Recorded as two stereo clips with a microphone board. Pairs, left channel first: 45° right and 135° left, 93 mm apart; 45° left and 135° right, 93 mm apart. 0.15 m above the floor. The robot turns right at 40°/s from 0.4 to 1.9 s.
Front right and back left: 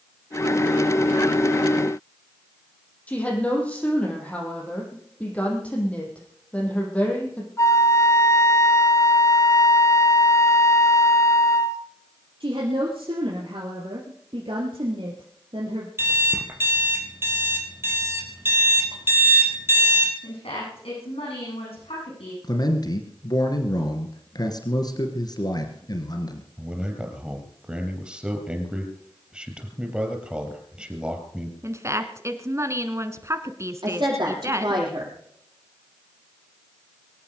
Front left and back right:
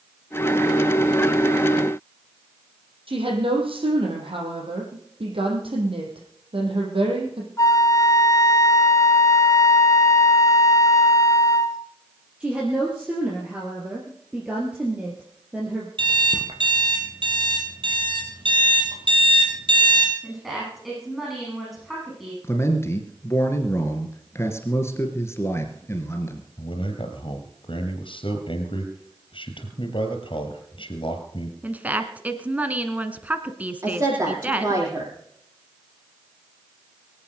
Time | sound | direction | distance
3.1 | a woman speaking | 120° right | 5 m
7.6 | a flute | straight ahead | 0.9 m
12.4 | a woman speaking | 150° left | 3 m
16.0 | an alarm clock | 165° right | 2.5 m
20.2 | a woman speaking | 50° right | 9.5 m
22.4 | a man speaking | 10° right | 2.5 m
26.6 | a man speaking | 55° left | 3 m
31.6 | a woman speaking | 160° left | 1.3 m
33.8 | a woman speaking | 170° left | 7 m